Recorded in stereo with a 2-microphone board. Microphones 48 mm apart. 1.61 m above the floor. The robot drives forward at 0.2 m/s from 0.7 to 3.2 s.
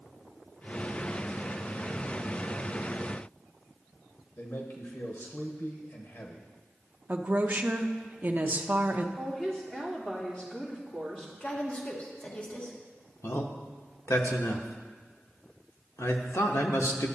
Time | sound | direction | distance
4.4 | a man speaking | 65° left (ahead or behind) | 1.0 m
7.1 | a woman speaking | 40° right (ahead or behind) | 0.6 m
9.2 | a woman speaking | 20° left (ahead or behind) | 3 m
11.4 | a woman speaking | 30° left (ahead or behind) | 1.3 m
13.2 | a man speaking | 75° left (ahead or behind) | 0.9 m